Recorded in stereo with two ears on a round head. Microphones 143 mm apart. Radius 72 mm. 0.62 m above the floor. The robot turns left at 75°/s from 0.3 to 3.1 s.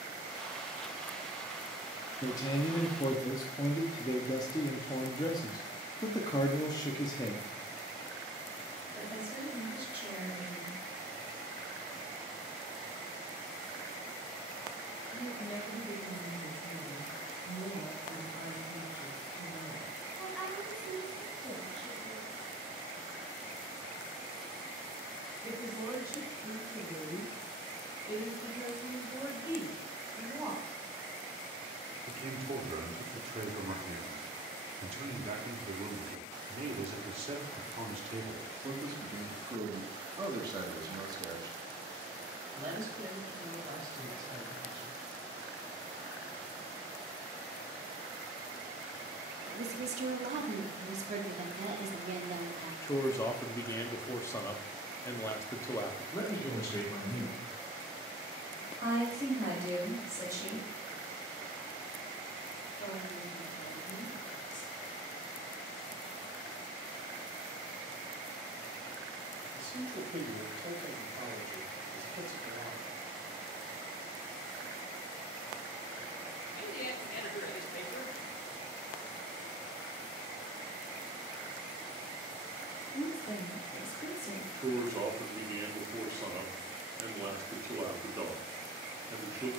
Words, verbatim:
D'Artagnan and Porthos pointed to their dusty and torn dresses, but the cardinal shook his head. But I sit in this chair and I have never been in this room more than I think tomorrow. Well, I was in this picture. If his lordship is to do, it is because he is Lord B. And what? The king told her and took the tray from her hand, and turning back into the room again, May was at the set upon his table. Porthos began to curl the other side of his mustache. Let us begin to curl our students' mustaches. It was Mister Aladdin, whispered the Annette as the man down the path. Chores often began before sunup and lasted till after. Let me illustrate my meaning. I think I do, said she. The central figure of Tolkien mythology is Quetzalcoatl. I'm the editor of this paper. Who's then? It's Quetzalcoatl. Chores often began before sunup and lasted till after dark, and the children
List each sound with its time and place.
2.2 s a man speaking: 20° left (ahead or behind), 0.7 m; by 7.4 s 25° left (ahead or behind), 0.7 m
8.8 s a woman speaking: 10° right (ahead or behind), 3.5 m
15.1 s a woman speaking: 25° left (ahead or behind), 1.9 m
20.2 s a woman speaking: 5° left (ahead or behind), 3 m
25.4 s a woman speaking: 15° right (ahead or behind), 3 m
32.1 s a man speaking: 40° right (ahead or behind), 1.3 m
38.6 s a man speaking: 25° right (ahead or behind), 1.0 m
42.5 s a man speaking: 20° right (ahead or behind), 3.5 m
49.5 s a woman speaking: 45° right (ahead or behind), 1.1 m
52.8 s a man speaking: 20° left (ahead or behind), 0.6 m
56.1 s a man speaking: 20° left (ahead or behind), 1.2 m
58.8 s a woman speaking: 20° right (ahead or behind), 3.5 m
62.8 s a woman speaking: 30° left (ahead or behind), 1.6 m
69.5 s a man speaking: 45° right (ahead or behind), 2 m
76.5 s a man speaking: 55° left (ahead or behind), 1.2 m
82.9 s a woman speaking: 35° left (ahead or behind), 1.1 m
84.5 s a man speaking: 20° right (ahead or behind), 1.1 m